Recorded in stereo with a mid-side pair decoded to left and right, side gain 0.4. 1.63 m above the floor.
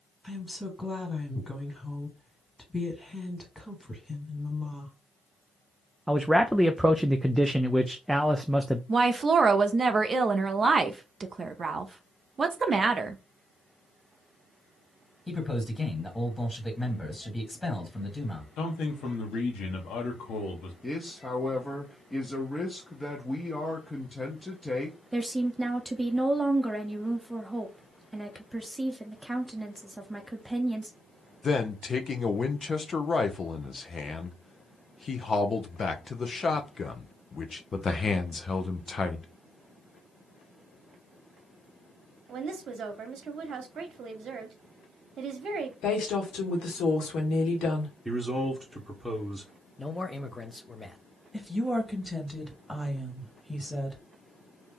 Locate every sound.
0.2 s a woman speaking: 15° left, 2.0 m
6.1 s a man speaking: 5° right, 0.5 m
8.9 s a woman speaking: 45° right, 0.6 m
15.3 s a man speaking: 15° left, 1.9 m
18.6 s a man speaking: 70° left, 1.3 m
20.8 s a man speaking: 15° left, 0.9 m
25.1 s a woman speaking: 20° right, 0.8 m
31.4 s a man speaking: 40° left, 0.8 m
37.7 s a man speaking: 35° left, 0.9 m
42.3 s a woman speaking: 65° right, 1.0 m
45.8 s a woman speaking: 70° left, 1.5 m
48.0 s a man speaking: 10° right, 1.1 m
49.8 s a man speaking: 20° left, 0.9 m
51.3 s a woman speaking: 5° right, 1.4 m